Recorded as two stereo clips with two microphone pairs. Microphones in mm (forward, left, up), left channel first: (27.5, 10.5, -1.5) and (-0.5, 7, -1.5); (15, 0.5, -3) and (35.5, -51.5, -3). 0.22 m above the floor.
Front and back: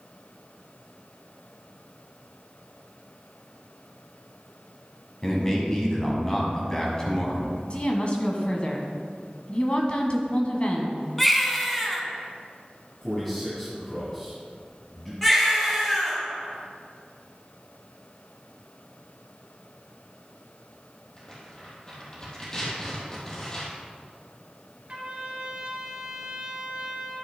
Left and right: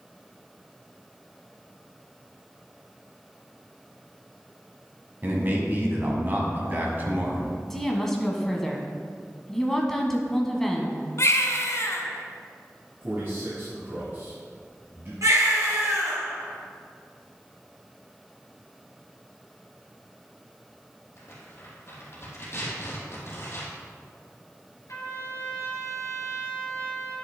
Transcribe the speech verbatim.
And it may be that I'll not be back tomorrow. Dia must go further. He walked on to Pont-Aven. forty-six across.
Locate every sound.
5.2 s a man speaking: 45° right, 1.7 m
7.7 s a woman speaking: 25° left, 1.4 m
11.2 s a baby crying: 85° left, 0.8 m
13.0 s a man speaking: 70° right, 1.8 m
15.2 s a baby crying: 75° right, 2.5 m
21.2 s tearing paper: 65° left, 2.5 m
24.9 s a trumpet: 135° left, 2.5 m